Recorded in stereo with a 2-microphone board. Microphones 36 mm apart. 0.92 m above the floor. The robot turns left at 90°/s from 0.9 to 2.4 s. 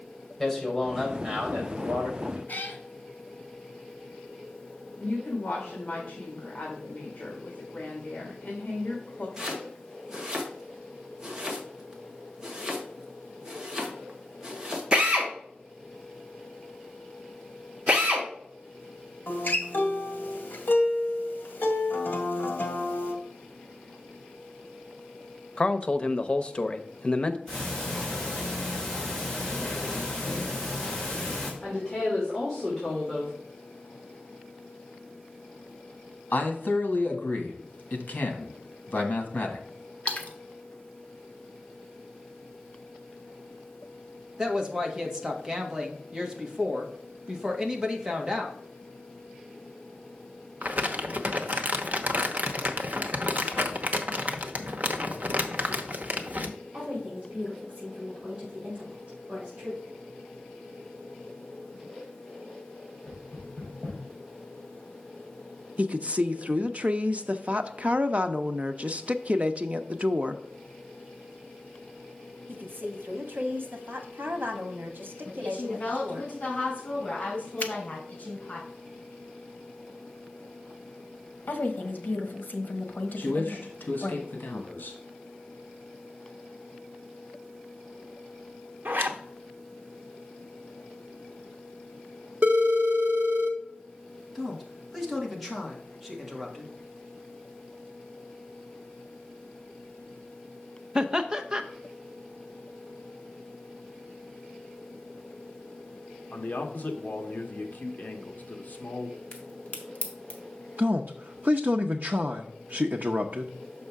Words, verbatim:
Guess you'll own up now that the water. You can wash in my chamber out of the major with the grand air and hang your clothes. Carl told him the whole story, and the men. And the tale is also told of. I thoroughly agree. It can, by mathematics. That was why he had stopped gambling years before, before anybody found out. Everything is beautiful seen from the point of the intellect, or as truth. He could see through the trees the fat caravan owner gesticulating at the door. He could see through the trees the fat caravan owner gesticulating at the door. Went to the hospital where I was told I had itching pie. Everything is beautiful seen from the point of view. She wished to escape the gallows. Don't. Please don't even try, she interrupted. On the opposite wall near the acute angle stood a small... Don't. Please don't even try, she interrupted.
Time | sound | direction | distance
0.4 | a man speaking | straight ahead | 3.5 m
2.5 | a cat meowing | 55° left (ahead or behind) | 1.4 m
5.0 | a woman speaking | 45° left (ahead or behind) | 1.7 m
9.4 | chopping | 20° right (ahead or behind) | 1.8 m
14.9 | a drill | 25° right (ahead or behind) | 2 m
19.3 | a guitar | 60° left (ahead or behind) | 1.6 m
25.6 | a man speaking | 30° left (ahead or behind) | 0.7 m
27.5 | ticking | 15° left (ahead or behind) | 2 m
31.6 | a woman speaking | 15° left (ahead or behind) | 3 m
36.3 | a man speaking | 55° left (ahead or behind) | 1.8 m
40.0 | a splash | 40° left (ahead or behind) | 1.2 m
44.4 | a woman speaking | 20° right (ahead or behind) | 1.5 m
50.6 | crumpling | 45° right (ahead or behind) | 0.9 m
56.7 | a woman speaking | 30° right (ahead or behind) | 4.5 m
63.1 | knocking | 20° left (ahead or behind) | 4 m
65.8 | a woman speaking | 40° right (ahead or behind) | 0.6 m
72.5 | a woman speaking | 70° right (ahead or behind) | 1.7 m
75.2 | a woman speaking | 45° left (ahead or behind) | 3.5 m
77.6 | a finger snap | 55° left (ahead or behind) | 1.0 m
81.5 | a woman speaking | 55° left (ahead or behind) | 1.3 m
83.2 | a man speaking | 60° left (ahead or behind) | 1.3 m
88.8 | a zipper | 70° right (ahead or behind) | 1.1 m
92.4 | a phone ringing | 50° right (ahead or behind) | 1.3 m
94.3 | a man speaking | centre (ahead or behind) | 2 m
101.0 | laughter | 20° right (ahead or behind) | 0.5 m
106.3 | a man speaking | 50° left (ahead or behind) | 1.3 m
109.3 | a crack | 35° left (ahead or behind) | 1.6 m
110.8 | a man speaking | 60° right (ahead or behind) | 0.6 m